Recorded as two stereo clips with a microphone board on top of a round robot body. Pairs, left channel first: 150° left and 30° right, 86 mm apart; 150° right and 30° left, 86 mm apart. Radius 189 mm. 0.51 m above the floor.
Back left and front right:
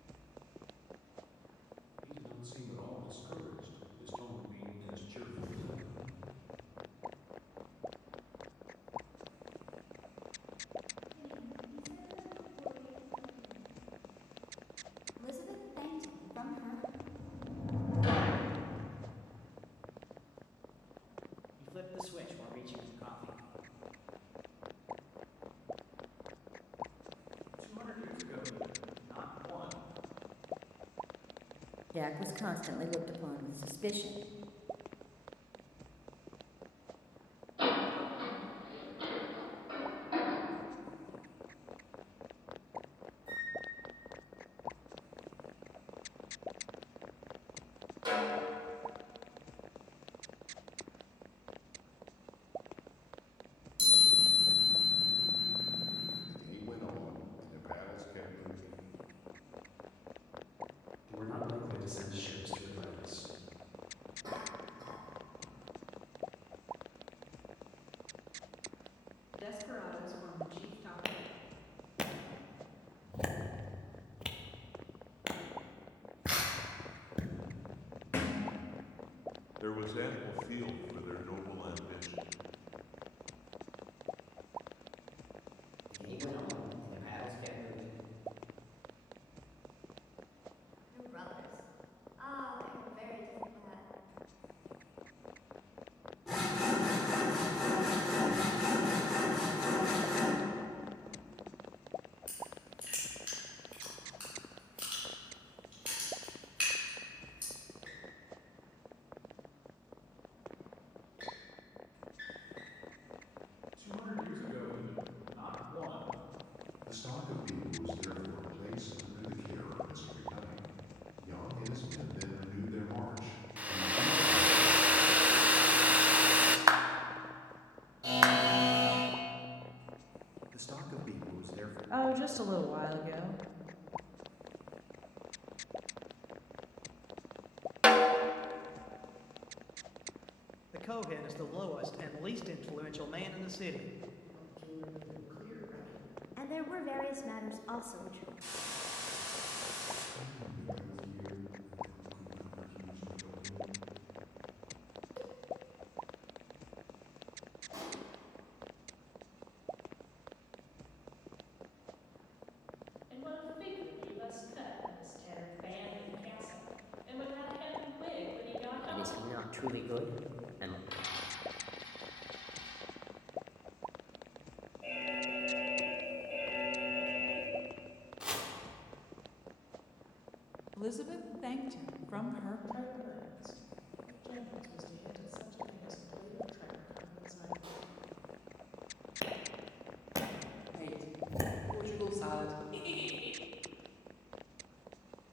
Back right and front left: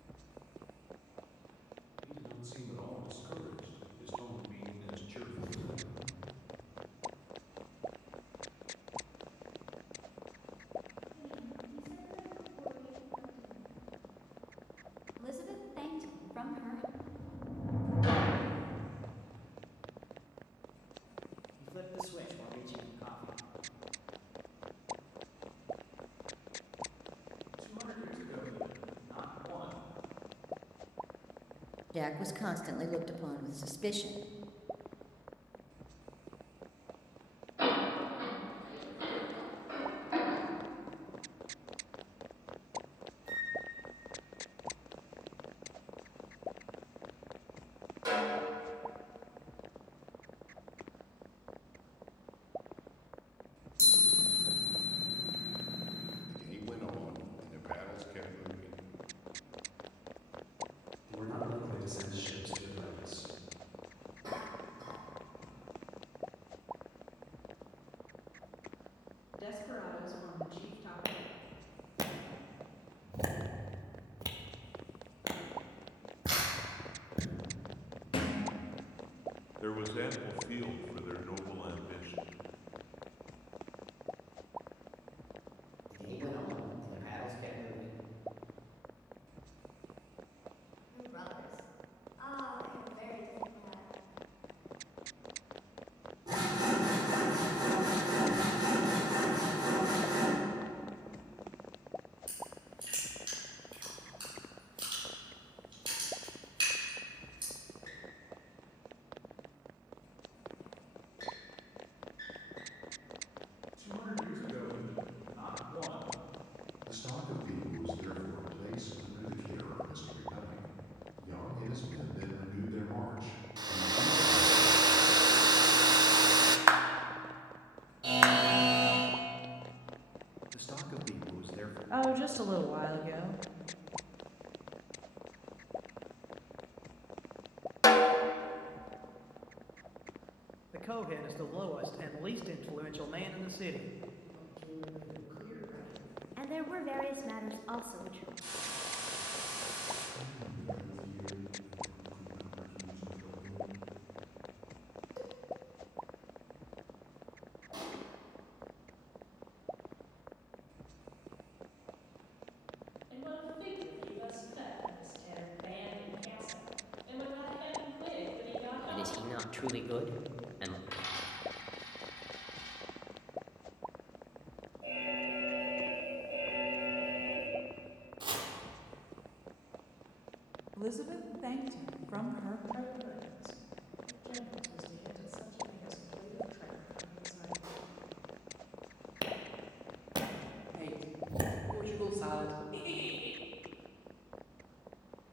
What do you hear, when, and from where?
2.0 s a man speaking: 15° right, 2.5 m; by 6.0 s 75° right, 2 m
5.4 s a thud: 115° right, 0.9 m
11.1 s a woman speaking: 20° right, 1.9 m
15.2 s a woman speaking: 110° left, 1.5 m
16.9 s a sliding door: 175° left, 1.7 m
21.6 s a man speaking: 110° right, 1.2 m
27.6 s a man speaking: 30° left, 1.9 m
31.9 s a woman speaking: 55° right, 0.7 m
37.6 s a door slam: 15° right, 3 m
43.3 s a flute: 15° right, 2.5 m
48.0 s a snare drum: 5° right, 3 m
53.8 s a chime: 20° right, 2.5 m
56.3 s a man speaking: 120° left, 1.4 m
61.1 s a man speaking: 45° left, 2.5 m
64.2 s a cough: straight ahead, 2 m
69.3 s a woman speaking: 120° right, 1.7 m
71.0 s a clap: 45° left, 0.8 m
76.3 s a camera shutter: 45° left, 1.8 m
78.1 s a thud: 145° right, 0.5 m
79.6 s a man speaking: 165° left, 1.0 m
85.9 s a man speaking: 10° right, 2.5 m
90.9 s a woman speaking: 105° right, 2.5 m
96.3 s sawing: 55° left, 2.5 m
102.3 s crushing: 40° left, 3 m
107.8 s a squeak: 105° right, 1.8 m
113.8 s a man speaking: 15° right, 3 m
116.9 s a man speaking: 10° left, 2.5 m
123.6 s a hair dryer: 40° left, 0.5 m
126.7 s a clap: 5° right, 0.7 m
128.0 s a buzzer: 10° left, 2.5 m
130.5 s a man speaking: 85° right, 1.1 m
131.9 s a woman speaking: 5° right, 0.7 m
137.8 s a snare drum: 105° right, 0.6 m
140.7 s a man speaking: 80° left, 0.9 m
144.3 s a man speaking: 20° left, 3 m
146.4 s a woman speaking: 95° left, 0.9 m
148.4 s a hiss: 20° left, 3 m
150.2 s a man speaking: 25° right, 3 m
155.2 s a cowbell: 80° left, 1.0 m
157.7 s a pop: 10° left, 1.5 m
163.1 s a woman speaking: 45° left, 3.5 m
168.9 s a man speaking: 65° right, 0.8 m
170.9 s a dropped coin: 150° left, 1.7 m
174.8 s an alarm: 65° left, 1.1 m
178.2 s chopping: 50° left, 0.7 m
180.8 s a woman speaking: 60° left, 0.9 m
182.7 s a woman speaking: 165° left, 1.8 m
187.6 s a pop: 25° right, 0.5 m
189.2 s a clap: 15° left, 0.8 m
190.8 s a woman speaking: 95° left, 1.4 m
192.7 s a giggle: 150° left, 0.7 m